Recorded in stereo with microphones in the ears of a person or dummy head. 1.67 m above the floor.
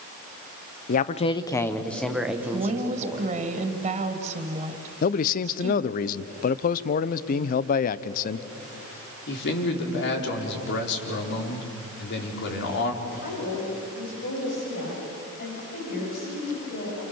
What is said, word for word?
The opportunity came in December eighteen sixty-four. Wing was gray and bowed somewhat. Nobody seems to know the reason, but a post-mortem is being held by Atkinson. He fingered the badge on his breast for a moment, and then he put it on.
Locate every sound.
0.9 s a man speaking: 40° left (ahead or behind), 0.9 m; by 3.3 s 20° right (ahead or behind), 2 m
2.5 s a woman speaking: 30° right (ahead or behind), 2.5 m
5.0 s a man speaking: 55° left (ahead or behind), 0.8 m
9.3 s a man speaking: 70° left (ahead or behind), 4.5 m
13.0 s a woman speaking: 45° left (ahead or behind), 9.5 m